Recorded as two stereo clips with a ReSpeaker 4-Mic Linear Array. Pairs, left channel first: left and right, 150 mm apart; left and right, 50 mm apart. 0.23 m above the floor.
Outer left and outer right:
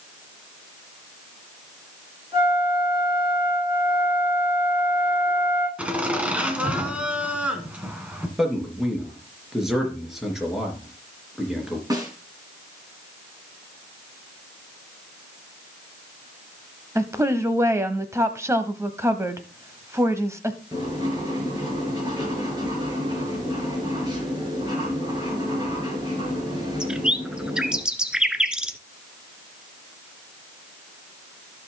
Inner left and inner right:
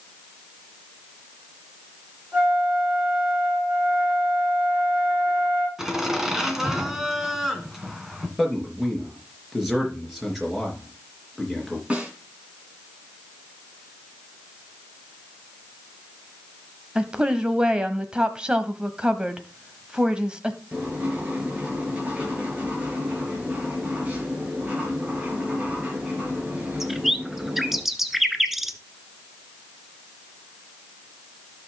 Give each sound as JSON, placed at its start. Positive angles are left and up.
{"t": 2.3, "sound": "a flute", "side_deg": -25, "distance_m": 8.0}
{"t": 5.8, "sound": "laughter", "side_deg": -10, "distance_m": 2.5}
{"t": 8.4, "sound": "a man speaking", "side_deg": -5, "distance_m": 3.5}
{"t": 11.9, "sound": "a snare drum", "side_deg": -25, "distance_m": 2.5}
{"t": 16.9, "sound": "a woman speaking", "side_deg": -20, "distance_m": 1.0}
{"t": 20.7, "sound": "writing", "side_deg": -30, "distance_m": 4.0}
{"t": 26.8, "sound": "a bird", "side_deg": -5, "distance_m": 0.8}